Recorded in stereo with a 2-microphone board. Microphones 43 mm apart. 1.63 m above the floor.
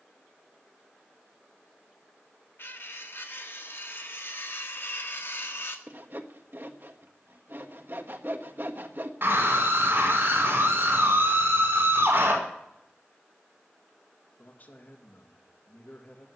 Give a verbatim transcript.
Alongside head none, neither head up.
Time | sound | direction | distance
2.6 | cutlery clinking | 55° left (ahead or behind) | 1.7 m
5.9 | sawing | 55° right (ahead or behind) | 1.3 m
9.2 | a scream | 50° right (ahead or behind) | 6 m
14.4 | a man speaking | 40° left (ahead or behind) | 2 m